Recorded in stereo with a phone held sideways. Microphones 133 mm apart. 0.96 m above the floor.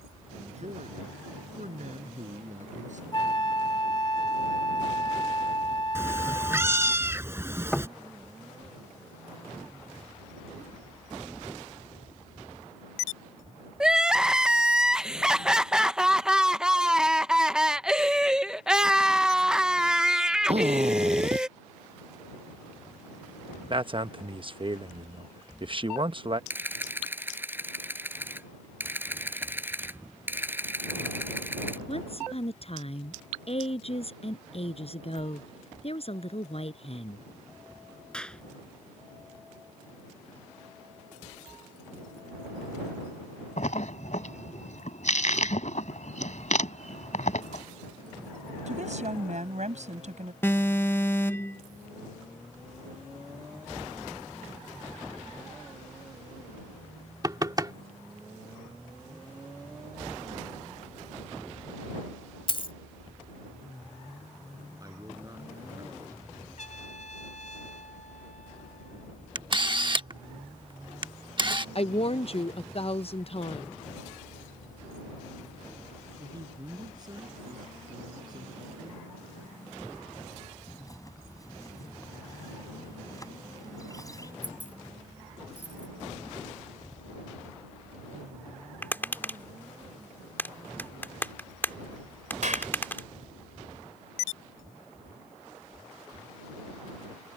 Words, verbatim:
That's Anthony's feeling, you know. If she wants to like... Once upon a time, ages and ages ago, there was a little white hen. To this young man, Remsen took an... I warned you a thousand times.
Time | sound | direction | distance
0.3 | a man speaking | 60° right (ahead or behind) | ?
3.1 | a flute | 30° left (ahead or behind) | ?
6.0 | a cat meowing | 20° right (ahead or behind) | ?
7.7 | knocking | 5° left (ahead or behind) | ?
13.8 | crying | 5° right (ahead or behind) | ?
20.5 | a drill | 50° right (ahead or behind) | ?
23.7 | a man speaking | 40° right (ahead or behind) | ?
26.5 | a camera shutter | 15° right (ahead or behind) | ?
31.9 | a woman speaking | 50° left (ahead or behind) | ?
38.1 | a clap | 5° left (ahead or behind) | ?
43.6 | a splash | 65° left (ahead or behind) | ?
48.7 | a woman speaking | 60° right (ahead or behind) | ?
50.4 | an alarm | 15° left (ahead or behind) | ?
57.2 | knocking | 30° right (ahead or behind) | ?
62.5 | a dropped coin | 40° left (ahead or behind) | ?
64.8 | a man speaking | 25° right (ahead or behind) | ?
66.6 | a trumpet | 65° left (ahead or behind) | ?
69.3 | a camera shutter | 35° right (ahead or behind) | ?
71.8 | a woman speaking | 45° left (ahead or behind) | ?
76.2 | a man speaking | 30° right (ahead or behind) | ?
80.7 | a bird | 25° left (ahead or behind) | ?
84.4 | keys jangling | 10° right (ahead or behind) | ?
88.8 | tapping | 15° left (ahead or behind) | ?
92.4 | a clap | 65° right (ahead or behind) | ?